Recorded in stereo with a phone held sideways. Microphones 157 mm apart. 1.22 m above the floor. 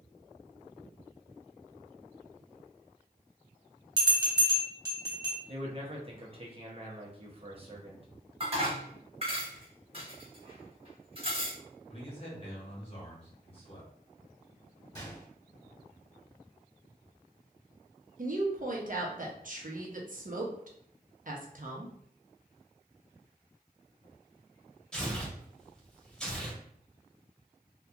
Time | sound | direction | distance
4.0 | a bell | 30° right (ahead or behind) | 1.5 m
5.5 | a man speaking | 35° right (ahead or behind) | 0.7 m
8.4 | dishes clattering | 40° right (ahead or behind) | 1.1 m
11.9 | a man speaking | 40° left (ahead or behind) | 1.2 m
14.9 | a gunshot | 25° left (ahead or behind) | 1.3 m
18.2 | a woman speaking | 55° right (ahead or behind) | 0.7 m
24.9 | tearing paper | 5° left (ahead or behind) | 1.4 m